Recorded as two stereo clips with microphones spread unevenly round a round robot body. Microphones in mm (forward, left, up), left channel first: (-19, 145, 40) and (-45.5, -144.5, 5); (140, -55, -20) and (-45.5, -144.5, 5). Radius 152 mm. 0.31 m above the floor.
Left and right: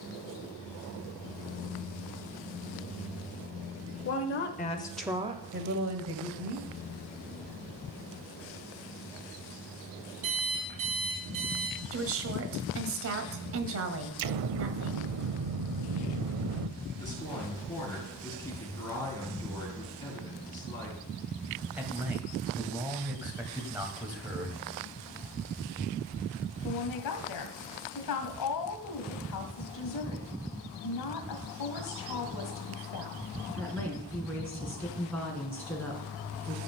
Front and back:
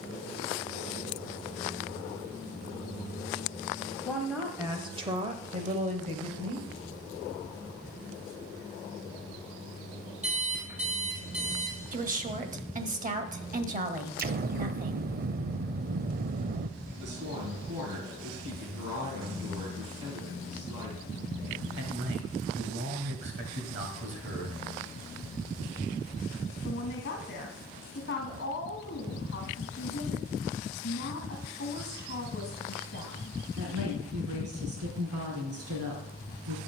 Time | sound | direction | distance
4.0 | a woman speaking | 110° left | 1.2 m
10.2 | an alarm clock | 100° right | 4.5 m
11.9 | a woman speaking | 105° right | 1.4 m
14.2 | an explosion | 105° right | 0.5 m
17.0 | a woman speaking | 160° left | 5 m
21.8 | a man speaking | 175° right | 1.9 m
26.6 | a woman speaking | 65° left | 1.9 m
33.6 | a woman speaking | 170° left | 3 m